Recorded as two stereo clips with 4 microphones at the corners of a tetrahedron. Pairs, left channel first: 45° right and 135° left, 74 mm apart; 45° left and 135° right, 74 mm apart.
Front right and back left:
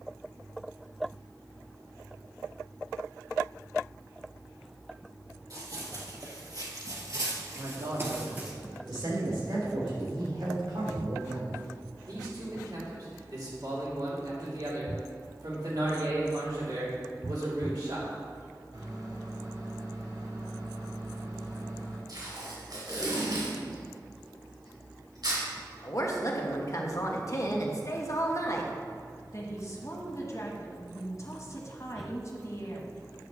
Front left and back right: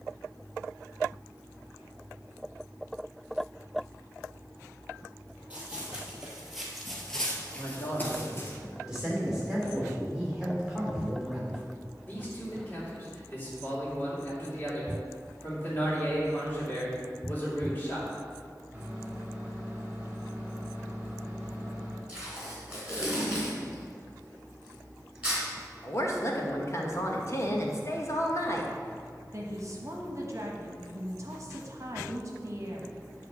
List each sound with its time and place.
5.5 s running footsteps: 155° left, 2 m; by 8.5 s 75° left, 1.4 m
7.5 s a man speaking: 105° left, 1.9 m
8.9 s a man speaking: 140° left, 3 m
12.1 s a man speaking: 110° left, 2.5 m
18.7 s a microwave: 160° left, 3 m
22.1 s tape being pulled: 145° left, 3 m
25.8 s a woman speaking: 5° right, 1.1 m
29.3 s a woman speaking: 90° right, 1.2 m